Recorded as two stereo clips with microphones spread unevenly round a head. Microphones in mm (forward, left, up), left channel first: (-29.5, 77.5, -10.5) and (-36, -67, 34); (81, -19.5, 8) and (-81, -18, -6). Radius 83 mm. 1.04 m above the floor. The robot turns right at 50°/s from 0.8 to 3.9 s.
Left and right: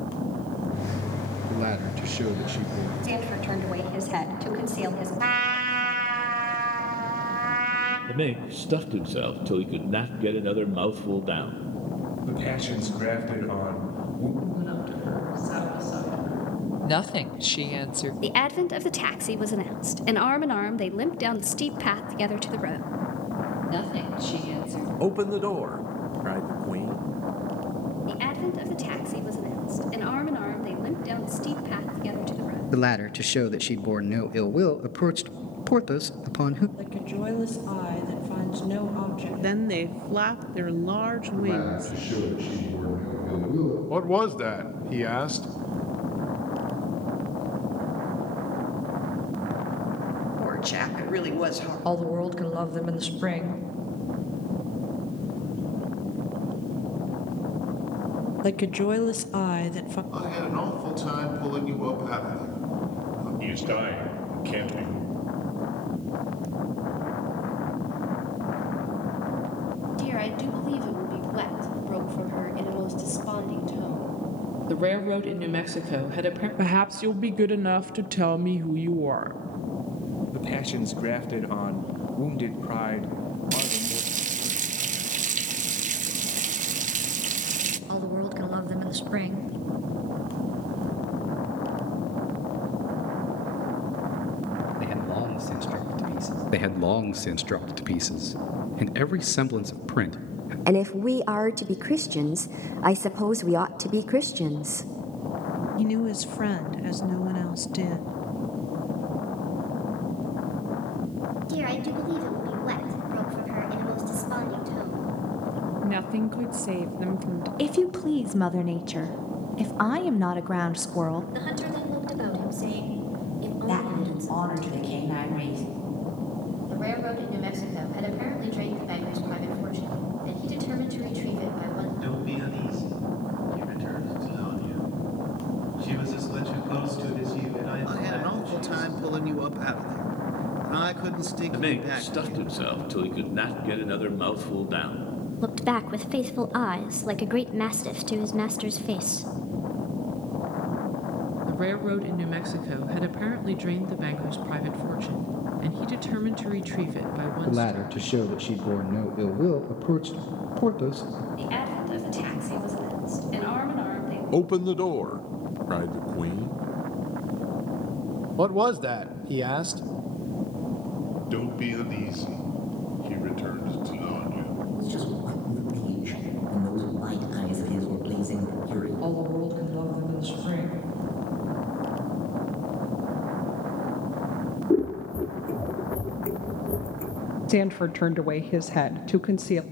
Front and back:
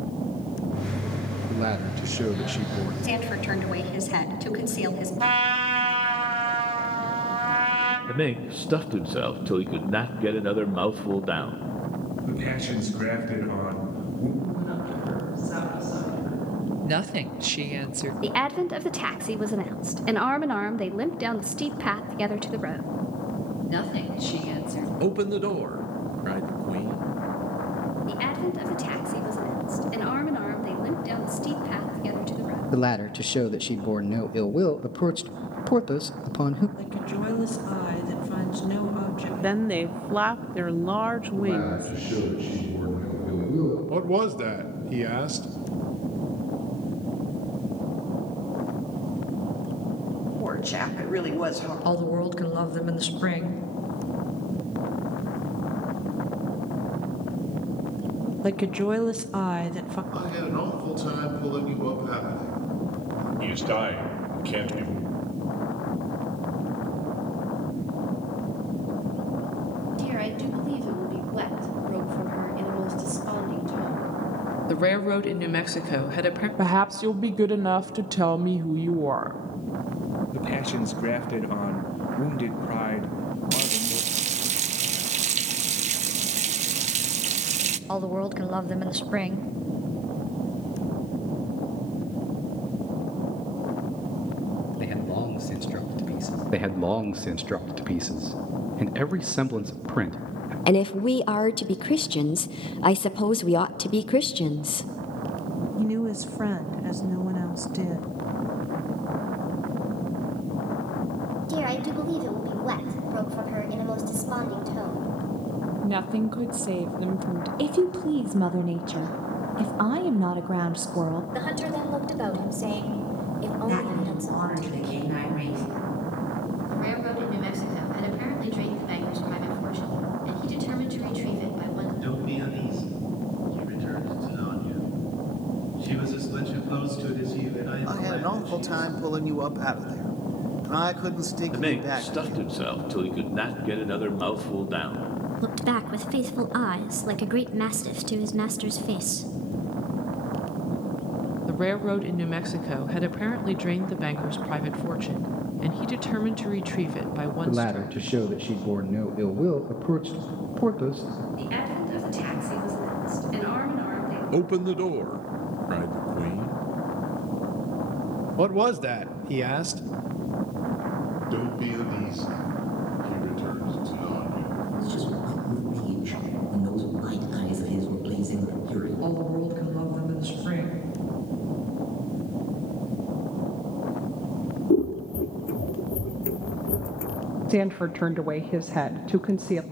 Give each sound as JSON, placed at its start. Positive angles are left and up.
{"t": 1.5, "sound": "a man speaking", "azimuth_deg": -145, "distance_m": 1.3}
{"t": 3.0, "sound": "a woman speaking", "azimuth_deg": -45, "distance_m": 3.0}
{"t": 5.2, "sound": "a trumpet", "azimuth_deg": -125, "distance_m": 2.5}
{"t": 8.1, "sound": "a man speaking", "azimuth_deg": -115, "distance_m": 0.8}
{"t": 12.2, "sound": "a man speaking", "azimuth_deg": 140, "distance_m": 7.0}
{"t": 14.4, "sound": "a woman speaking", "azimuth_deg": 110, "distance_m": 10.0}
{"t": 16.9, "sound": "a woman speaking", "azimuth_deg": 140, "distance_m": 0.8}
{"t": 18.2, "sound": "a woman speaking", "azimuth_deg": 100, "distance_m": 0.9}
{"t": 23.7, "sound": "a woman speaking", "azimuth_deg": 30, "distance_m": 1.8}
{"t": 25.0, "sound": "a man speaking", "azimuth_deg": -175, "distance_m": 1.2}
{"t": 28.1, "sound": "a woman speaking", "azimuth_deg": 45, "distance_m": 2.5}
{"t": 32.7, "sound": "a man speaking", "azimuth_deg": 65, "distance_m": 0.6}
{"t": 36.8, "sound": "a woman speaking", "azimuth_deg": 30, "distance_m": 4.0}
{"t": 39.4, "sound": "a woman speaking", "azimuth_deg": -110, "distance_m": 0.6}
{"t": 41.4, "sound": "a man speaking", "azimuth_deg": 120, "distance_m": 7.0}
{"t": 43.9, "sound": "a man speaking", "azimuth_deg": 155, "distance_m": 1.2}
{"t": 50.4, "sound": "a woman speaking", "azimuth_deg": 75, "distance_m": 2.5}
{"t": 51.9, "sound": "a woman speaking", "azimuth_deg": 5, "distance_m": 1.7}
{"t": 58.4, "sound": "a woman speaking", "azimuth_deg": 95, "distance_m": 1.2}
{"t": 60.1, "sound": "a man speaking", "azimuth_deg": 180, "distance_m": 8.0}
{"t": 63.4, "sound": "a man speaking", "azimuth_deg": -125, "distance_m": 5.0}
{"t": 70.0, "sound": "a woman speaking", "azimuth_deg": 125, "distance_m": 3.0}
{"t": 74.7, "sound": "a woman speaking", "azimuth_deg": -35, "distance_m": 1.6}
{"t": 76.6, "sound": "a woman speaking", "azimuth_deg": -125, "distance_m": 0.6}
{"t": 80.3, "sound": "a man speaking", "azimuth_deg": 55, "distance_m": 1.1}
{"t": 83.5, "sound": "a running tap", "azimuth_deg": -130, "distance_m": 0.6}
{"t": 87.9, "sound": "a woman speaking", "azimuth_deg": -95, "distance_m": 0.9}
{"t": 94.8, "sound": "a man speaking", "azimuth_deg": 45, "distance_m": 3.0}
{"t": 96.5, "sound": "a man speaking", "azimuth_deg": 95, "distance_m": 0.8}
{"t": 100.7, "sound": "a woman speaking", "azimuth_deg": 0, "distance_m": 0.7}
{"t": 105.8, "sound": "a woman speaking", "azimuth_deg": 105, "distance_m": 0.8}
{"t": 111.5, "sound": "a woman speaking", "azimuth_deg": -115, "distance_m": 3.5}
{"t": 115.8, "sound": "a woman speaking", "azimuth_deg": -130, "distance_m": 0.9}
{"t": 117.6, "sound": "a woman speaking", "azimuth_deg": 155, "distance_m": 0.8}
{"t": 121.3, "sound": "a woman speaking", "azimuth_deg": -105, "distance_m": 4.5}
{"t": 123.7, "sound": "a woman speaking", "azimuth_deg": 140, "distance_m": 8.5}
{"t": 126.7, "sound": "a woman speaking", "azimuth_deg": -165, "distance_m": 7.0}
{"t": 132.0, "sound": "a man speaking", "azimuth_deg": 180, "distance_m": 8.5}
{"t": 137.9, "sound": "a man speaking", "azimuth_deg": -110, "distance_m": 1.2}
{"t": 141.5, "sound": "a man speaking", "azimuth_deg": 90, "distance_m": 1.8}
{"t": 145.4, "sound": "a woman speaking", "azimuth_deg": 180, "distance_m": 1.0}
{"t": 151.5, "sound": "a woman speaking", "azimuth_deg": -90, "distance_m": 0.9}
{"t": 157.5, "sound": "a man speaking", "azimuth_deg": 100, "distance_m": 1.1}
{"t": 161.4, "sound": "a woman speaking", "azimuth_deg": 135, "distance_m": 6.5}
{"t": 164.3, "sound": "a man speaking", "azimuth_deg": 145, "distance_m": 0.6}
{"t": 168.4, "sound": "a man speaking", "azimuth_deg": -160, "distance_m": 0.7}
{"t": 171.3, "sound": "a man speaking", "azimuth_deg": 115, "distance_m": 3.5}
{"t": 174.7, "sound": "a man speaking", "azimuth_deg": 165, "distance_m": 8.0}
{"t": 179.0, "sound": "a woman speaking", "azimuth_deg": -145, "distance_m": 6.0}
{"t": 184.7, "sound": "scissors", "azimuth_deg": 10, "distance_m": 1.3}
{"t": 187.5, "sound": "a woman speaking", "azimuth_deg": 100, "distance_m": 0.6}